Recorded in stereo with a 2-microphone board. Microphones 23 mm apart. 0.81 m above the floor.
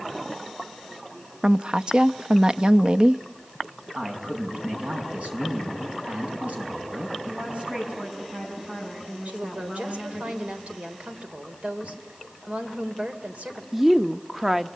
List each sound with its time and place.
1.4 s a woman speaking: 35° right (ahead or behind), 0.6 m
4.0 s a man speaking: 75° right (ahead or behind), 6 m
7.3 s a woman speaking: 50° right (ahead or behind), 9 m
9.2 s a woman speaking: 80° right, 3 m
13.7 s a woman speaking: 10° right (ahead or behind), 0.8 m